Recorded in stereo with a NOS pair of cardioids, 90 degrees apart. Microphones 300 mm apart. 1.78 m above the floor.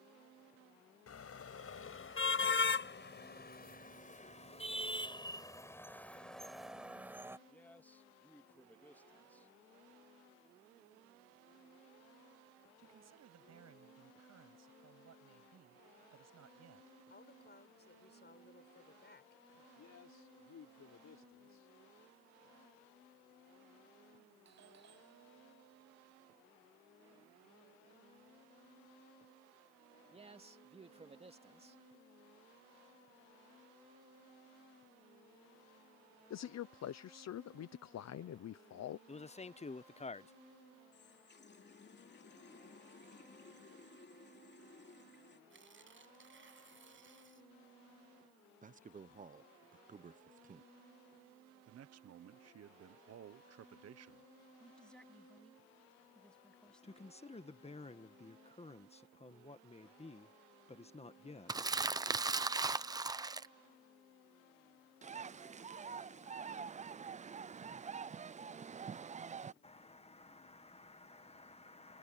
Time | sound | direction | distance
1.1 | a car horn | 50° left | ?
7.5 | a man speaking | 5° left | ?
12.8 | a man speaking | 55° right | ?
17.1 | a woman speaking | 35° left | ?
19.8 | a man speaking | 60° left | ?
24.4 | a doorbell | 60° right | ?
30.1 | a man speaking | 20° right | ?
36.3 | a man speaking | 60° left | ?
39.1 | a man speaking | 20° left | ?
40.9 | a running tap | 35° left | ?
45.5 | tearing paper | 40° right | ?
48.6 | a man speaking | 25° right | ?
51.7 | a man speaking | 55° right | ?
54.6 | a woman speaking | straight ahead | ?
56.8 | a man speaking | 20° left | ?
61.5 | crumpling | 15° right | ?
65.0 | a bird | 25° right | ?
69.6 | a bird | 20° left | ?